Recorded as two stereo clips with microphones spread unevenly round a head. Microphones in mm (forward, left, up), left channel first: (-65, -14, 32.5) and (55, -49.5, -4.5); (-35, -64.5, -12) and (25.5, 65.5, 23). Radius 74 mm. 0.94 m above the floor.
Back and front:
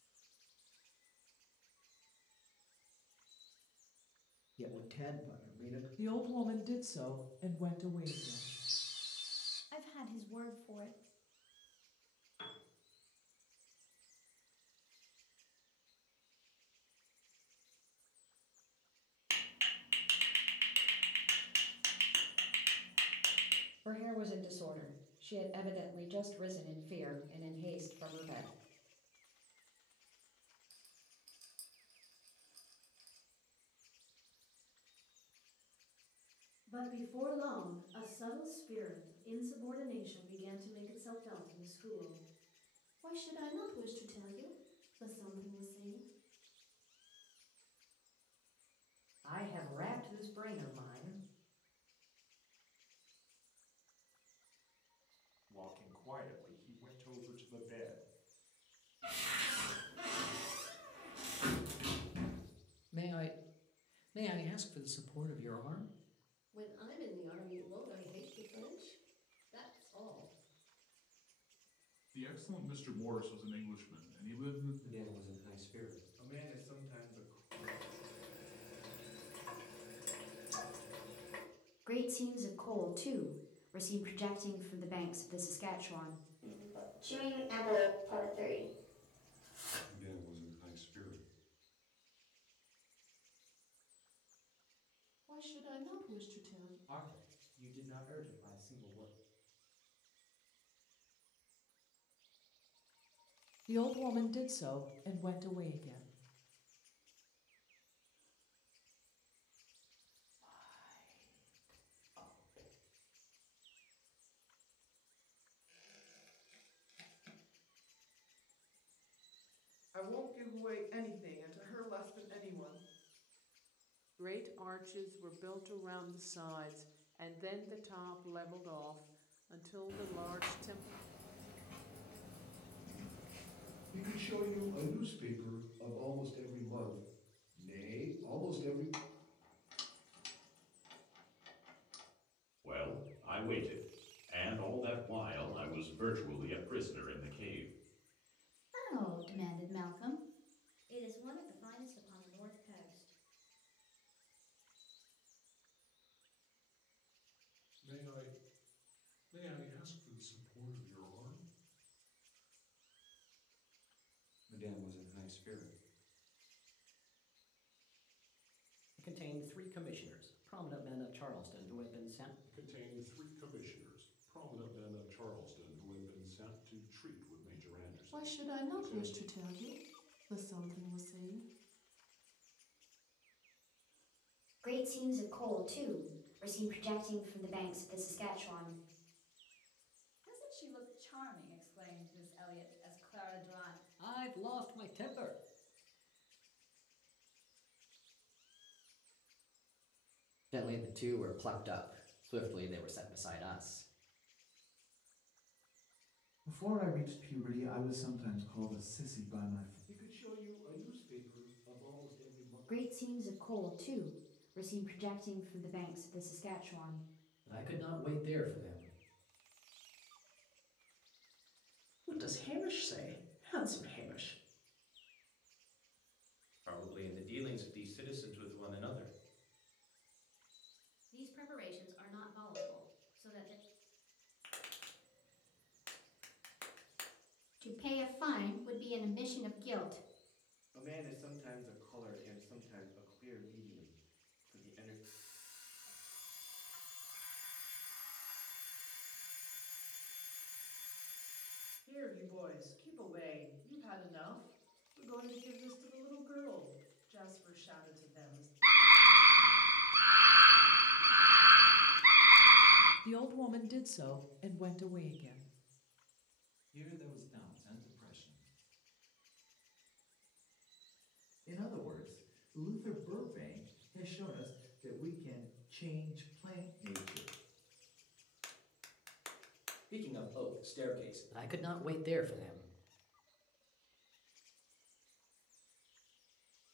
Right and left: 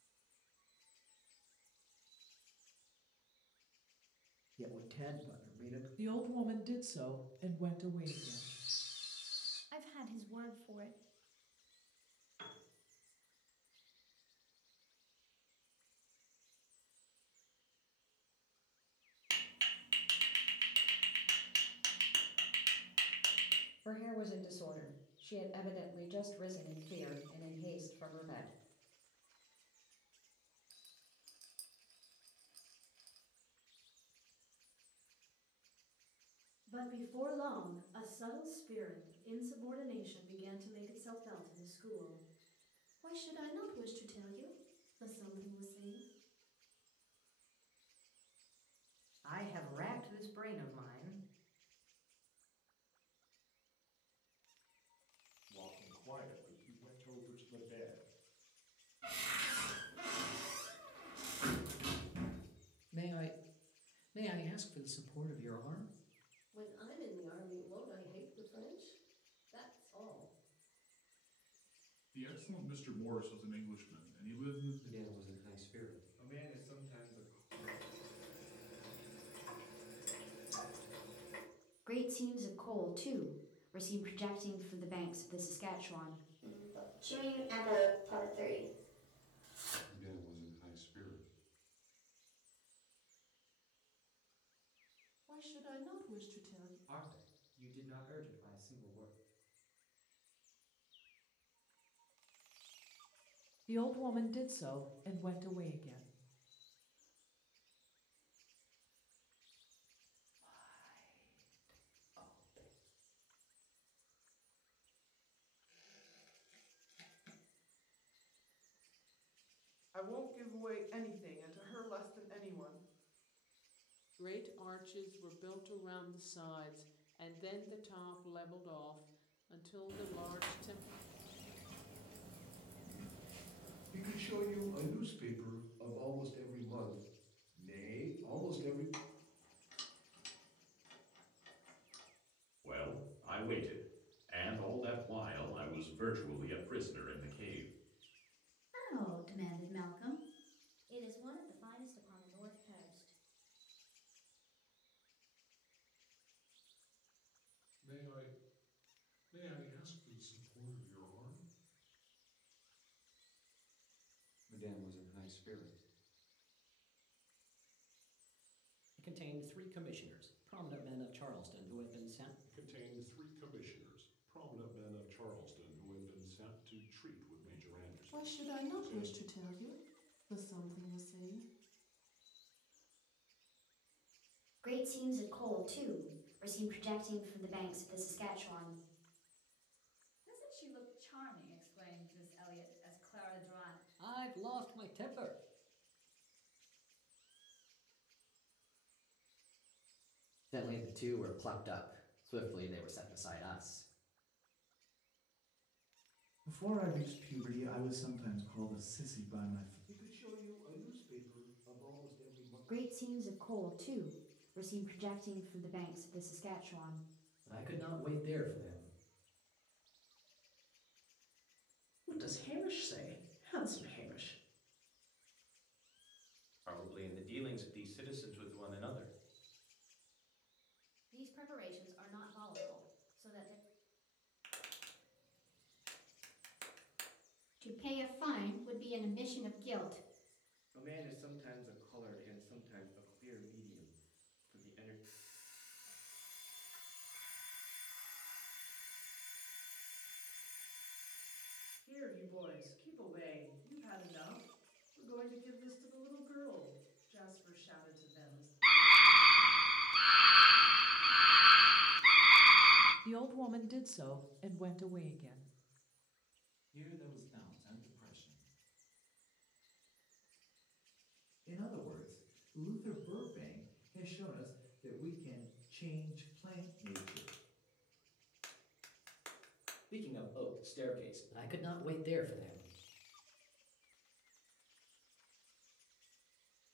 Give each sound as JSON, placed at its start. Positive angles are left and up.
{"t": 4.6, "sound": "a man speaking", "azimuth_deg": 145, "distance_m": 0.7}
{"t": 6.0, "sound": "a woman speaking", "azimuth_deg": 85, "distance_m": 0.6}
{"t": 8.1, "sound": "a bird", "azimuth_deg": -120, "distance_m": 1.3}
{"t": 9.7, "sound": "a woman speaking", "azimuth_deg": 110, "distance_m": 0.5}
{"t": 12.4, "sound": "a piano", "azimuth_deg": 105, "distance_m": 1.0}
{"t": 19.3, "sound": "a clap", "azimuth_deg": -5, "distance_m": 0.7}
{"t": 23.9, "sound": "a woman speaking", "azimuth_deg": -60, "distance_m": 0.7}
{"t": 30.7, "sound": "a rattle", "azimuth_deg": 25, "distance_m": 0.8}
{"t": 36.7, "sound": "a woman speaking", "azimuth_deg": 75, "distance_m": 1.5}
{"t": 43.0, "sound": "a woman speaking", "azimuth_deg": 50, "distance_m": 1.5}
{"t": 49.2, "sound": "a man speaking", "azimuth_deg": 35, "distance_m": 1.1}
{"t": 55.5, "sound": "a man speaking", "azimuth_deg": -95, "distance_m": 1.3}
{"t": 59.0, "sound": "a cupboard door", "azimuth_deg": 10, "distance_m": 1.4}
{"t": 62.9, "sound": "a man speaking", "azimuth_deg": -150, "distance_m": 0.8}
{"t": 66.5, "sound": "a woman speaking", "azimuth_deg": -170, "distance_m": 1.7}
{"t": 72.1, "sound": "a man speaking", "azimuth_deg": -140, "distance_m": 2.0}
{"t": 74.8, "sound": "a man speaking", "azimuth_deg": 25, "distance_m": 2.0}
{"t": 76.2, "sound": "a man speaking", "azimuth_deg": -155, "distance_m": 2.5}
{"t": 77.5, "sound": "a running tap", "azimuth_deg": -135, "distance_m": 2.5}
{"t": 81.9, "sound": "a woman speaking", "azimuth_deg": -110, "distance_m": 0.8}
{"t": 86.4, "sound": "chewing", "azimuth_deg": 75, "distance_m": 1.3}
{"t": 89.9, "sound": "a man speaking", "azimuth_deg": -170, "distance_m": 1.9}
{"t": 95.3, "sound": "a woman speaking", "azimuth_deg": -15, "distance_m": 1.1}
{"t": 96.9, "sound": "a man speaking", "azimuth_deg": 30, "distance_m": 2.5}
{"t": 103.7, "sound": "a woman speaking", "azimuth_deg": -135, "distance_m": 0.6}
{"t": 110.4, "sound": "whispering", "azimuth_deg": 50, "distance_m": 1.6}
{"t": 115.7, "sound": "a squeak", "azimuth_deg": -115, "distance_m": 2.0}
{"t": 119.9, "sound": "a woman speaking", "azimuth_deg": 165, "distance_m": 1.2}
{"t": 124.2, "sound": "a woman speaking", "azimuth_deg": -70, "distance_m": 0.5}
{"t": 129.9, "sound": "ticking", "azimuth_deg": 75, "distance_m": 0.9}
{"t": 133.9, "sound": "a man speaking", "azimuth_deg": 35, "distance_m": 1.6}
{"t": 138.9, "sound": "keys jangling", "azimuth_deg": -150, "distance_m": 1.3}
{"t": 142.6, "sound": "a man speaking", "azimuth_deg": 45, "distance_m": 2.0}
{"t": 148.7, "sound": "a woman speaking", "azimuth_deg": -145, "distance_m": 1.2}
{"t": 150.9, "sound": "a woman speaking", "azimuth_deg": 130, "distance_m": 1.2}
{"t": 157.8, "sound": "a man speaking", "azimuth_deg": -160, "distance_m": 2.5}
{"t": 164.5, "sound": "a man speaking", "azimuth_deg": -160, "distance_m": 1.0}
{"t": 169.0, "sound": "a man speaking", "azimuth_deg": 70, "distance_m": 0.7}
{"t": 172.5, "sound": "a man speaking", "azimuth_deg": 20, "distance_m": 1.1}
{"t": 178.1, "sound": "a woman speaking", "azimuth_deg": -60, "distance_m": 0.9}
{"t": 184.6, "sound": "a woman speaking", "azimuth_deg": 70, "distance_m": 2.5}
{"t": 190.3, "sound": "a woman speaking", "azimuth_deg": -140, "distance_m": 1.6}
{"t": 194.0, "sound": "a man speaking", "azimuth_deg": 125, "distance_m": 0.5}
{"t": 200.5, "sound": "a man speaking", "azimuth_deg": -65, "distance_m": 0.6}
{"t": 206.4, "sound": "a man speaking", "azimuth_deg": 55, "distance_m": 2.0}
{"t": 209.9, "sound": "a man speaking", "azimuth_deg": 125, "distance_m": 1.1}
{"t": 212.7, "sound": "a woman speaking", "azimuth_deg": 120, "distance_m": 0.6}
{"t": 217.5, "sound": "a man speaking", "azimuth_deg": 155, "distance_m": 1.1}
{"t": 222.1, "sound": "a woman speaking", "azimuth_deg": -115, "distance_m": 2.0}
{"t": 226.7, "sound": "a man speaking", "azimuth_deg": 160, "distance_m": 1.2}
{"t": 231.1, "sound": "a woman speaking", "azimuth_deg": 140, "distance_m": 1.2}
{"t": 232.6, "sound": "a cowbell", "azimuth_deg": -115, "distance_m": 1.4}
{"t": 234.4, "sound": "tapping", "azimuth_deg": 70, "distance_m": 0.9}
{"t": 237.6, "sound": "a woman speaking", "azimuth_deg": -140, "distance_m": 1.3}
{"t": 240.7, "sound": "a man speaking", "azimuth_deg": 65, "distance_m": 1.5}
{"t": 245.0, "sound": "an alarm clock", "azimuth_deg": -145, "distance_m": 2.5}
{"t": 251.9, "sound": "a woman speaking", "azimuth_deg": -130, "distance_m": 2.0}
{"t": 258.6, "sound": "a scream", "azimuth_deg": -40, "distance_m": 0.5}
{"t": 263.1, "sound": "a woman speaking", "azimuth_deg": 160, "distance_m": 0.5}
{"t": 266.7, "sound": "a man speaking", "azimuth_deg": 180, "distance_m": 1.6}
{"t": 271.5, "sound": "a man speaking", "azimuth_deg": -150, "distance_m": 2.5}
{"t": 276.9, "sound": "tapping", "azimuth_deg": -70, "distance_m": 0.9}
{"t": 279.9, "sound": "a man speaking", "azimuth_deg": -145, "distance_m": 1.9}
{"t": 281.3, "sound": "a man speaking", "azimuth_deg": -95, "distance_m": 0.8}